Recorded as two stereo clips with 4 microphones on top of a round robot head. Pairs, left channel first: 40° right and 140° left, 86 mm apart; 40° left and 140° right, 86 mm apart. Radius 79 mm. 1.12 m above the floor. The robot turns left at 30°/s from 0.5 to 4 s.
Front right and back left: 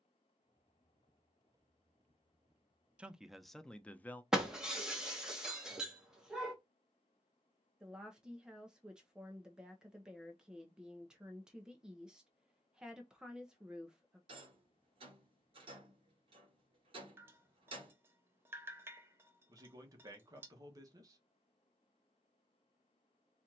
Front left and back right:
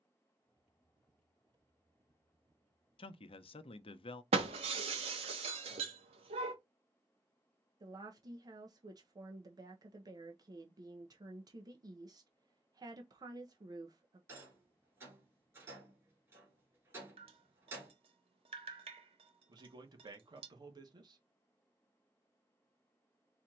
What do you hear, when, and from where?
3.0 s a man speaking: 60° left, 0.6 m; by 4.2 s 30° left, 0.6 m
4.3 s breaking glass: 140° right, 0.9 m
7.8 s a woman speaking: 145° right, 0.9 m
14.3 s a rattle: 160° left, 2.5 m
17.2 s dripping: 155° right, 0.6 m
19.5 s a man speaking: 175° right, 1.4 m